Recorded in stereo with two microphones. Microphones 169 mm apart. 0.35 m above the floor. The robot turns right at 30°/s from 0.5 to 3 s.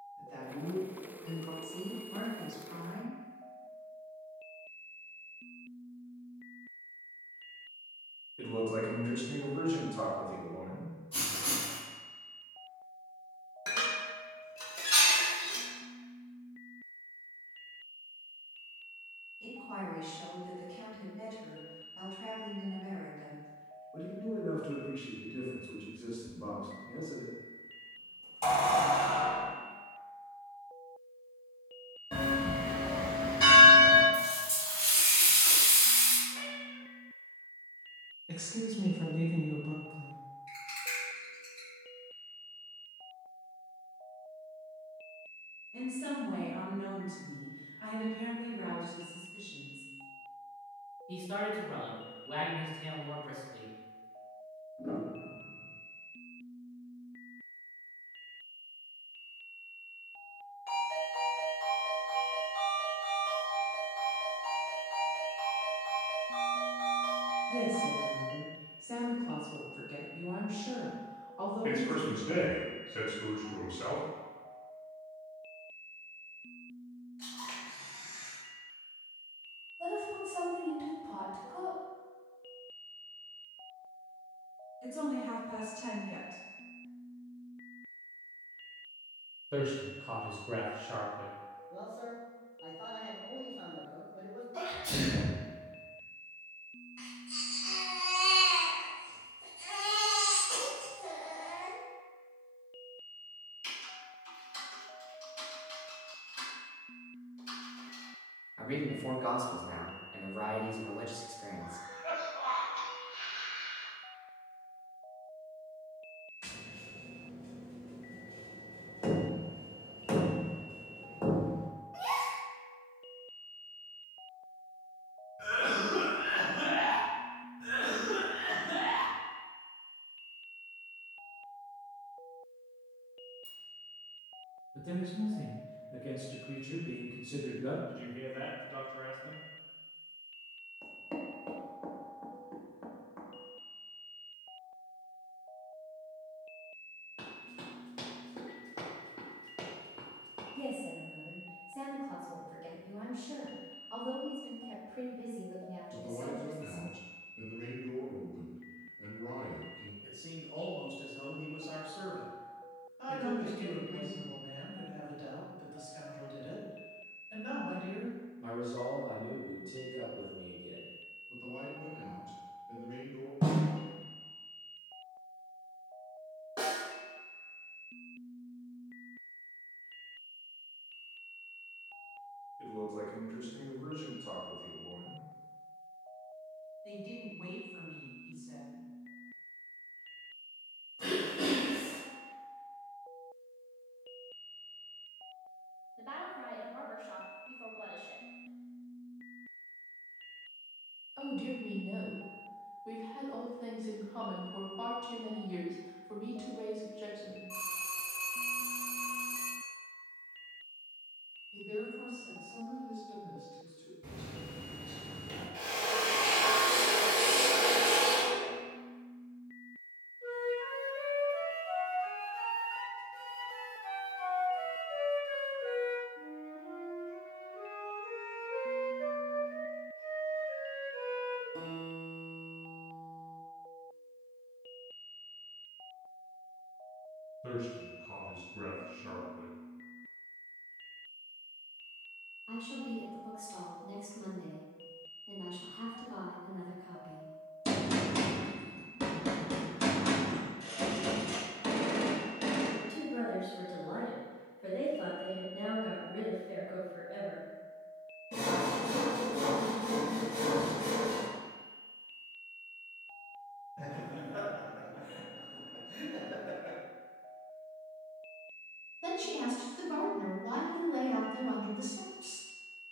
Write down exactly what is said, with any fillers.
Baru Invoxy Marcus Prime. It looks like an interesting immersion talk with you, Lauren. Inquiries showed that the Count had met her while traveling in America. But he knew enough to appreciate the difference which exists in Boston, yes it is. Excuse me for leaving you abruptly. In some way unknown to me, I had apparently roused his suspicions. He started to run, wagging his tail more briskly. Yes, said her mother. Santa Claus won't forget you, I'm sure. Although it's Christmas Day, said Scrooge to himself. Let us put something into the pot to cook. It's only half past ten yet. Thurston caught his breath sharply. Well, sir, I thought I had only found a cook, but it was... I'm reading the four Gospels now, and the varieties of religious experience. But there is nothing against a creature being considered God. Did you hear that? The doctor asked him. Yes, said her mother. Santa Claus won't forget you, I'm sure. Although he's been kept pretty busy looking after the, the lights went out, and the main door opened, and Ryan came. It seemed almost as though he was our servant. I don't think any reasonable man could have a doubt that the scoundrel did it. And now, my dear, I resolve I knew you'd take up with me again. But the light went out, and the main door... It looked like an interesting immersion talk with you, Lauren. They didn't wait for me, he said. The battle cry in a barber shop before blood is shed. Oh dear me, no. We've had old things in common for far too many years for me to raise objection. He therefore sent some of his domestics to... Thurston caught his breath sharply. I shall be at the bookstall next Monday, and I shall have to buy another copy. The two brothers were delighted, for they thought they had now got rid of Faircoat forever. Then she asked the gardener why he lay out there under the steps.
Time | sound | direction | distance
0.2 | a man speaking | 25° left | 1.8 m
1.6 | a woman speaking | 15° left (ahead or behind) | 0.9 m
8.4 | a man speaking | 15° left (ahead or behind) | 1.2 m
11.1 | writing | 35° left (ahead or behind) | 0.7 m
13.7 | dishes clattering | 20° right (ahead or behind) | 0.7 m
19.4 | a woman speaking | 45° left (ahead or behind) | 2.0 m
23.9 | a man speaking | 5° left (ahead or behind) | 1.1 m
26.2 | a squeak | 55° left (ahead or behind) | 1.7 m
32.1 | a bell | 30° left (ahead or behind) | 1.1 m
34.1 | a running tap | 70° left (ahead or behind) | 1.6 m
36.3 | a cat meowing | 65° left (ahead or behind) | 0.9 m
38.3 | a woman speaking | 5° left (ahead or behind) | 0.8 m
40.5 | a rattle | 60° left (ahead or behind) | 1.8 m
45.7 | a woman speaking | 55° left (ahead or behind) | 2.0 m
51.1 | a man speaking | 15° left (ahead or behind) | 1.2 m
54.8 | a piano | 20° left (ahead or behind) | 0.7 m
60.7 | a ringtone | 65° left (ahead or behind) | 1.3 m
67.5 | a woman speaking | 20° left (ahead or behind) | 0.9 m
71.6 | a man speaking | 25° left (ahead or behind) | 1.1 m
77.2 | a camera shutter | 65° left (ahead or behind) | 1.8 m
79.8 | a woman speaking | 15° right (ahead or behind) | 1.7 m
84.8 | a woman speaking | 35° left (ahead or behind) | 1.5 m
89.5 | a man speaking | 10° right (ahead or behind) | 0.9 m
91.7 | a man speaking | 45° left (ahead or behind) | 1.5 m
94.5 | a sneeze | 20° right (ahead or behind) | 0.9 m
97.0 | a baby crying | 15° left (ahead or behind) | 1.1 m
103.6 | typing on a keyboard | 60° left (ahead or behind) | 1.4 m
108.6 | a man speaking | centre (ahead or behind) | 0.9 m
111.6 | a cough | 35° left (ahead or behind) | 1.3 m
116.4 | tapping | 20° left (ahead or behind) | 1.0 m
121.9 | a gasp | 20° left (ahead or behind) | 1.2 m
125.4 | a cough | 10° right (ahead or behind) | 1.1 m
127.6 | a cough | 25° right (ahead or behind) | 1.1 m
133.4 | a ringtone | 70° left (ahead or behind) | 1.6 m
134.7 | a man speaking | 25° left (ahead or behind) | 0.9 m
137.9 | a man speaking | 25° right (ahead or behind) | 1.0 m
140.8 | knocking | 5° left (ahead or behind) | 0.6 m
147.2 | running footsteps | 60° left (ahead or behind) | 1.7 m
150.5 | a woman speaking | 20° right (ahead or behind) | 1.5 m
155.9 | a man speaking | 45° left (ahead or behind) | 1.2 m
160.0 | a man speaking | 15° left (ahead or behind) | 0.9 m
163.0 | a woman speaking | 50° left (ahead or behind) | 1.9 m
168.4 | a man speaking | 60° left (ahead or behind) | 2.0 m
171.3 | a man speaking | 20° left (ahead or behind) | 1.3 m
173.4 | a snare drum | 30° right (ahead or behind) | 0.9 m
176.6 | a snare drum | 25° right (ahead or behind) | 0.9 m
182.6 | a man speaking | 20° left (ahead or behind) | 1.5 m
186.8 | a woman speaking | 10° left (ahead or behind) | 1.4 m
191.0 | throat clearing | 25° left (ahead or behind) | 1.1 m
196.0 | a woman speaking | 5° right (ahead or behind) | 1.0 m
201.2 | a woman speaking | centre (ahead or behind) | 1.4 m
207.5 | a phone ringing | 20° right (ahead or behind) | 1.1 m
211.5 | a woman speaking | 50° left (ahead or behind) | 1.7 m
214.0 | a microwave | 20° right (ahead or behind) | 1.0 m
215.5 | a drill | 50° left (ahead or behind) | 1.0 m
220.2 | a flute | 30° left (ahead or behind) | 1.6 m
226.2 | a flute | 45° left (ahead or behind) | 1.4 m
231.6 | a guitar | 50° left (ahead or behind) | 0.7 m
237.4 | a man speaking | 25° right (ahead or behind) | 1.0 m
242.5 | a woman speaking | 40° left (ahead or behind) | 1.2 m
247.7 | a gunshot | 40° right (ahead or behind) | 0.7 m
252.8 | a woman speaking | 35° left (ahead or behind) | 1.2 m
258.3 | sawing | 70° left (ahead or behind) | 1.7 m
263.8 | laughter | 15° right (ahead or behind) | 0.9 m
269.0 | a woman speaking | 40° left (ahead or behind) | 1.7 m